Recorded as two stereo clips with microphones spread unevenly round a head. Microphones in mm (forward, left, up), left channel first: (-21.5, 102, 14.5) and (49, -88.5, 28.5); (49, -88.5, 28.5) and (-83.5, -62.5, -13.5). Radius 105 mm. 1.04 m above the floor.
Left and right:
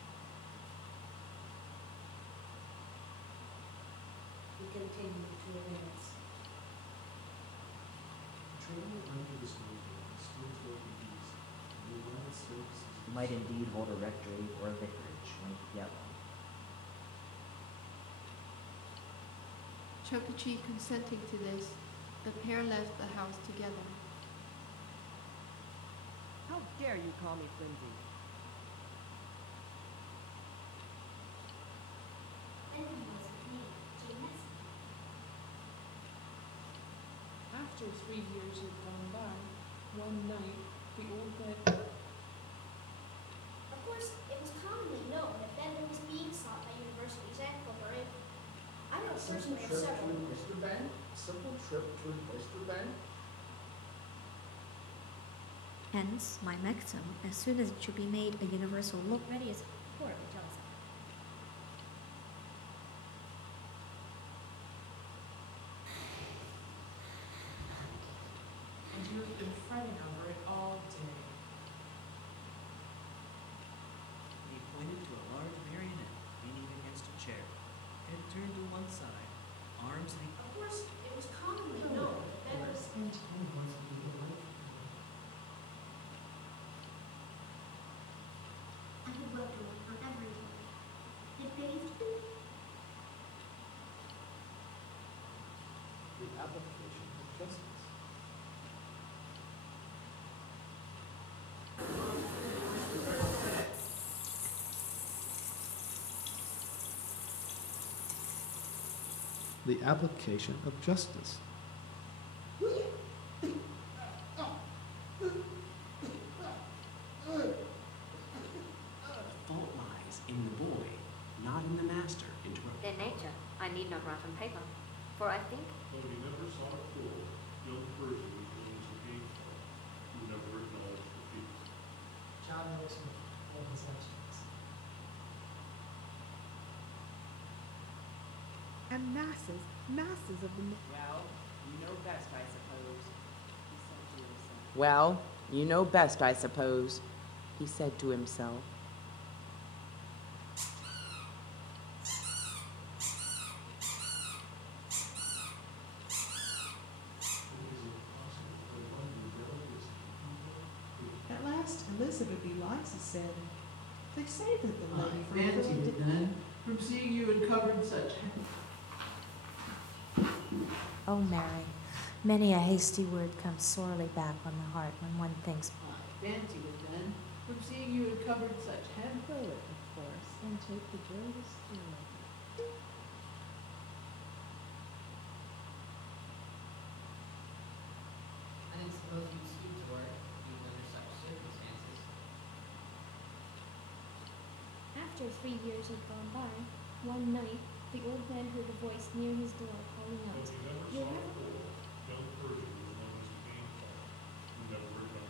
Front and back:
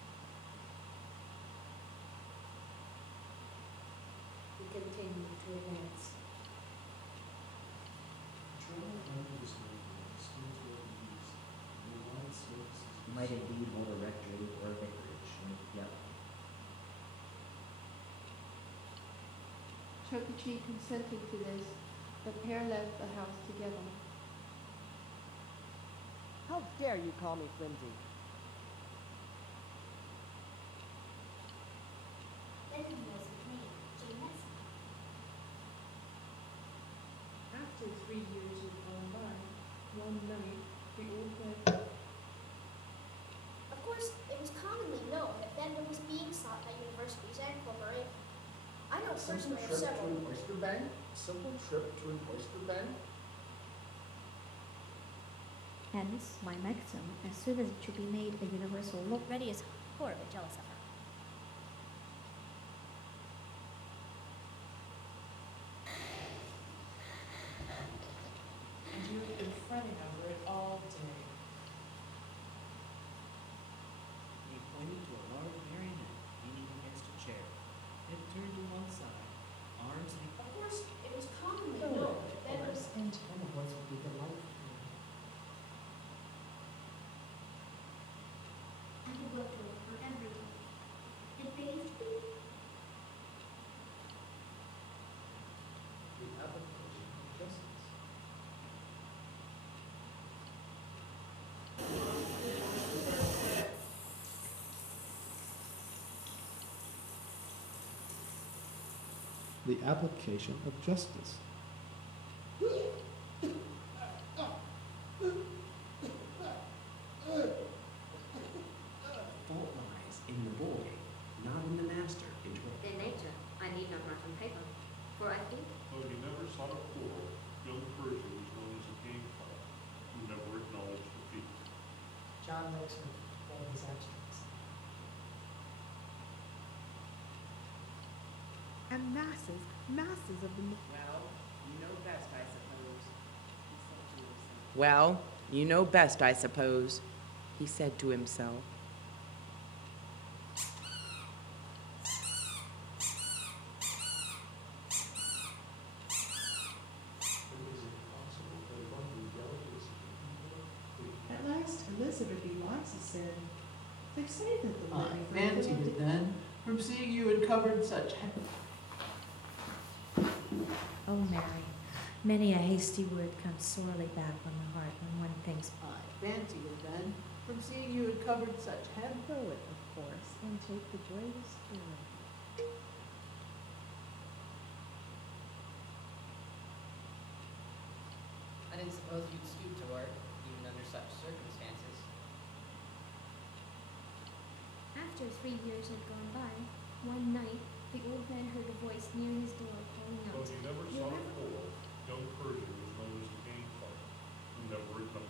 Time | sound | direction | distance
4.6 | a woman speaking | 120° right | 4 m
8.5 | a man speaking | 50° right | 7.5 m
13.1 | a man speaking | 25° left | 2.0 m
20.0 | a woman speaking | 85° left | 1.7 m
26.5 | a man speaking | 85° right | 0.5 m
32.7 | a woman speaking | 50° right | 7.5 m
37.5 | a woman speaking | 45° left | 2.5 m
41.7 | tapping | 45° right | 0.8 m
43.7 | a woman speaking | 130° right | 4 m
49.2 | a man speaking | 115° right | 5.5 m
51.1 | a man speaking | 140° right | 4 m
55.9 | a woman speaking | 80° left | 1.1 m
59.3 | a woman speaking | 110° right | 1.3 m
65.9 | whispering | 95° right | 4.5 m
68.9 | a woman speaking | 40° right | 5.5 m
74.5 | a man speaking | 145° left | 2.0 m
80.4 | a woman speaking | 40° right | 6 m
81.8 | a woman speaking | 75° right | 5.5 m
83.3 | a woman speaking | 95° right | 5 m
89.0 | a woman speaking | 35° right | 6 m
92.0 | a cowbell | 80° left | 2.5 m
96.2 | a man speaking | 30° left | 3.5 m
101.8 | frying | 150° right | 2.5 m
103.7 | a running tap | 50° left | 2 m
109.7 | a man speaking | 140° left | 0.8 m
112.6 | a shout | 145° right | 3 m
119.3 | a woman speaking | 135° left | 2 m
122.8 | a woman speaking | 25° left | 2.5 m
125.9 | a man speaking | 110° right | 6.5 m
132.4 | a man speaking | 95° right | 6.5 m
138.9 | a woman speaking | 20° right | 0.5 m
140.9 | a woman speaking | 170° left | 2.5 m
144.8 | a woman speaking | straight behind | 0.5 m
150.6 | a squeak | 110° right | 7 m
157.5 | a man speaking | 65° right | 5 m
161.3 | a woman speaking | 160° left | 2 m
164.9 | a woman speaking | 105° right | 7 m
168.4 | footsteps | 65° right | 4.5 m
171.1 | a woman speaking | 40° left | 1.1 m
175.8 | a woman speaking | 125° right | 3.5 m
179.3 | a woman speaking | 140° right | 1.1 m
182.6 | a cowbell | 175° right | 0.7 m
188.7 | a man speaking | 105° right | 5.5 m
194.9 | a woman speaking | 10° right | 1.9 m
200.3 | a man speaking | 120° right | 5.5 m